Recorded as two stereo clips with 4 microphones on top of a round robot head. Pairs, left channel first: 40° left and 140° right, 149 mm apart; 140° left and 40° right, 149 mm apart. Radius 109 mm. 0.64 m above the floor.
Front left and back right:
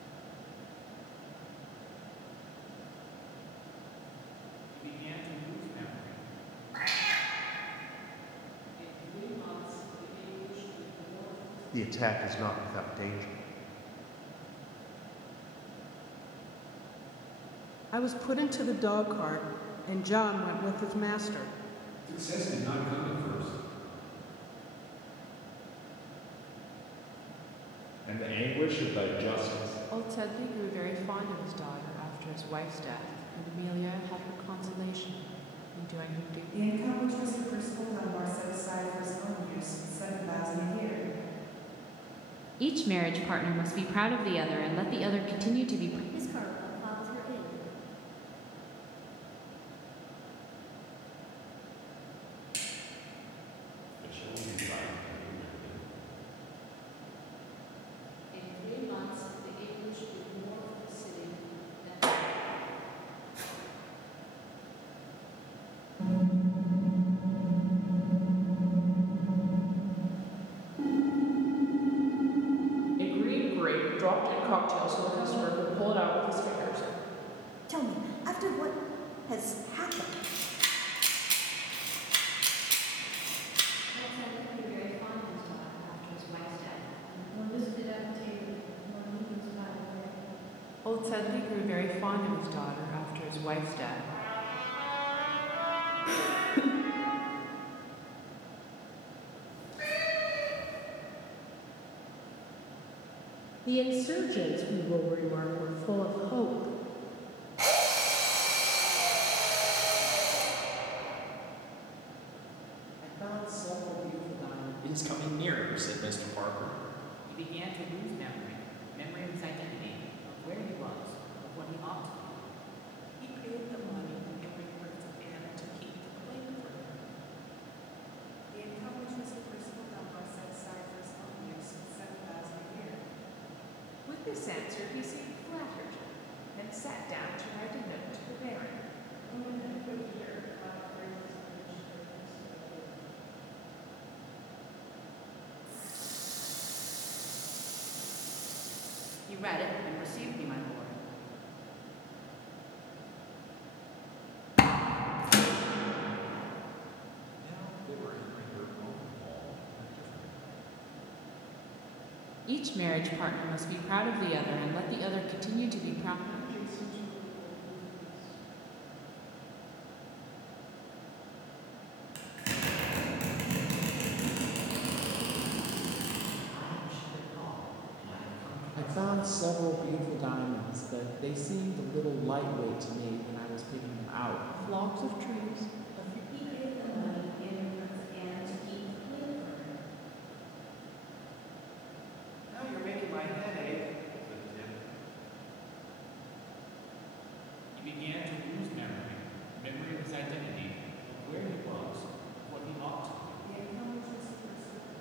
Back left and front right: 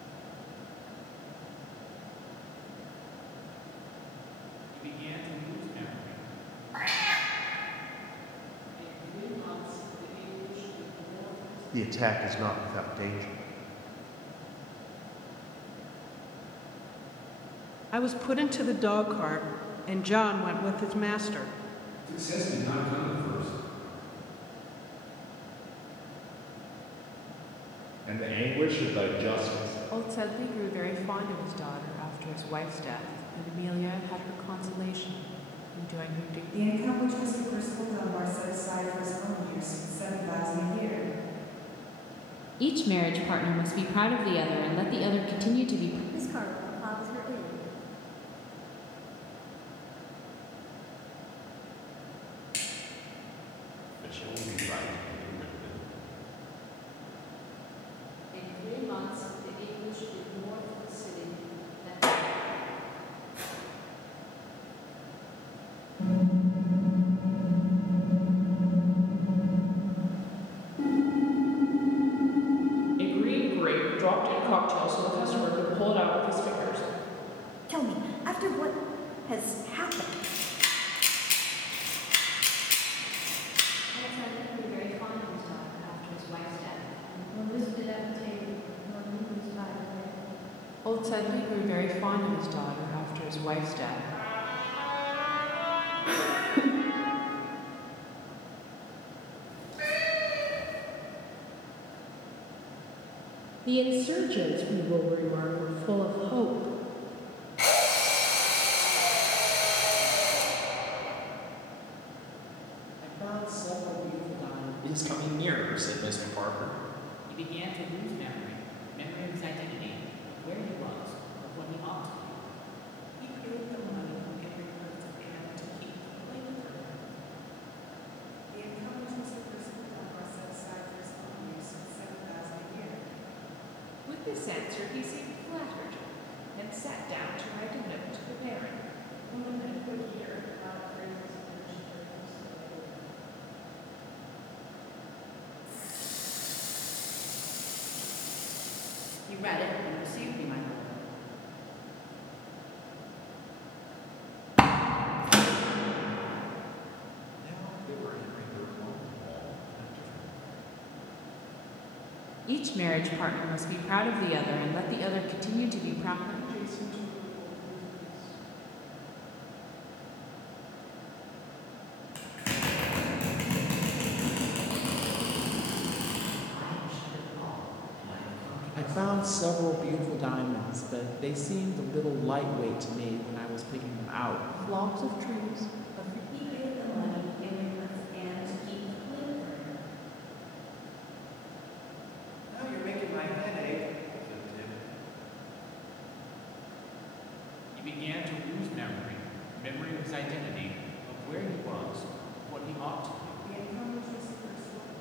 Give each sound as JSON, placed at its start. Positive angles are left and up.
{"t": 4.7, "sound": "a man speaking", "azimuth_deg": -30, "distance_m": 1.5}
{"t": 6.7, "sound": "a cat meowing", "azimuth_deg": -115, "distance_m": 0.7}
{"t": 8.8, "sound": "a woman speaking", "azimuth_deg": -10, "distance_m": 3.0}
{"t": 11.7, "sound": "a man speaking", "azimuth_deg": 0, "distance_m": 0.5}
{"t": 17.9, "sound": "a woman speaking", "azimuth_deg": 65, "distance_m": 0.5}
{"t": 22.1, "sound": "a man speaking", "azimuth_deg": 150, "distance_m": 2.5}
{"t": 28.1, "sound": "a man speaking", "azimuth_deg": 5, "distance_m": 0.8}
{"t": 29.9, "sound": "a woman speaking", "azimuth_deg": -170, "distance_m": 0.7}
{"t": 36.5, "sound": "a woman speaking", "azimuth_deg": -85, "distance_m": 1.9}
{"t": 42.6, "sound": "a woman speaking", "azimuth_deg": 140, "distance_m": 0.6}
{"t": 46.1, "sound": "a woman speaking", "azimuth_deg": -110, "distance_m": 0.9}
{"t": 52.5, "sound": "a crack", "azimuth_deg": 160, "distance_m": 2.5}
{"t": 54.0, "sound": "a man speaking", "azimuth_deg": -130, "distance_m": 1.8}
{"t": 58.3, "sound": "a woman speaking", "azimuth_deg": 70, "distance_m": 1.8}
{"t": 62.0, "sound": "a gunshot", "azimuth_deg": -175, "distance_m": 0.7}
{"t": 63.3, "sound": "a whoosh", "azimuth_deg": -120, "distance_m": 1.6}
{"t": 66.0, "sound": "typing on a keyboard", "azimuth_deg": 155, "distance_m": 1.9}
{"t": 73.0, "sound": "a woman speaking", "azimuth_deg": 160, "distance_m": 1.5}
{"t": 77.7, "sound": "a woman speaking", "azimuth_deg": -110, "distance_m": 0.9}
{"t": 79.9, "sound": "a camera shutter", "azimuth_deg": 160, "distance_m": 1.2}
{"t": 83.9, "sound": "a woman speaking", "azimuth_deg": -150, "distance_m": 2.5}
{"t": 87.3, "sound": "a woman speaking", "azimuth_deg": -150, "distance_m": 1.7}
{"t": 90.8, "sound": "a woman speaking", "azimuth_deg": 105, "distance_m": 0.9}
{"t": 94.1, "sound": "a trumpet", "azimuth_deg": -175, "distance_m": 3.0}
{"t": 96.1, "sound": "laughter", "azimuth_deg": 40, "distance_m": 0.7}
{"t": 99.5, "sound": "a cat meowing", "azimuth_deg": -15, "distance_m": 3.0}
{"t": 103.7, "sound": "a woman speaking", "azimuth_deg": -15, "distance_m": 0.6}
{"t": 107.6, "sound": "a drill", "azimuth_deg": 150, "distance_m": 1.3}
{"t": 113.0, "sound": "a woman speaking", "azimuth_deg": 110, "distance_m": 1.1}
{"t": 114.8, "sound": "a man speaking", "azimuth_deg": -95, "distance_m": 1.0}
{"t": 117.3, "sound": "a man speaking", "azimuth_deg": 150, "distance_m": 1.4}
{"t": 123.2, "sound": "a woman speaking", "azimuth_deg": 125, "distance_m": 1.6}
{"t": 128.5, "sound": "a woman speaking", "azimuth_deg": -55, "distance_m": 1.7}
{"t": 134.1, "sound": "a woman speaking", "azimuth_deg": -15, "distance_m": 0.9}
{"t": 139.2, "sound": "a woman speaking", "azimuth_deg": -25, "distance_m": 2.5}
{"t": 145.7, "sound": "a running tap", "azimuth_deg": 155, "distance_m": 0.7}
{"t": 149.3, "sound": "a woman speaking", "azimuth_deg": 135, "distance_m": 1.1}
{"t": 154.6, "sound": "a door slam", "azimuth_deg": 45, "distance_m": 0.5}
{"t": 157.4, "sound": "a man speaking", "azimuth_deg": 170, "distance_m": 1.1}
{"t": 162.5, "sound": "a woman speaking", "azimuth_deg": -170, "distance_m": 0.8}
{"t": 166.2, "sound": "a woman speaking", "azimuth_deg": 55, "distance_m": 1.9}
{"t": 172.2, "sound": "a zipper", "azimuth_deg": -145, "distance_m": 1.3}
{"t": 176.4, "sound": "a man speaking", "azimuth_deg": -65, "distance_m": 3.0}
{"t": 178.8, "sound": "a woman speaking", "azimuth_deg": -125, "distance_m": 0.6}
{"t": 184.5, "sound": "a woman speaking", "azimuth_deg": -100, "distance_m": 0.9}
{"t": 186.3, "sound": "a woman speaking", "azimuth_deg": -95, "distance_m": 2.5}
{"t": 192.5, "sound": "a man speaking", "azimuth_deg": 140, "distance_m": 1.8}
{"t": 197.8, "sound": "a man speaking", "azimuth_deg": -135, "distance_m": 1.4}
{"t": 203.4, "sound": "a woman speaking", "azimuth_deg": -140, "distance_m": 1.1}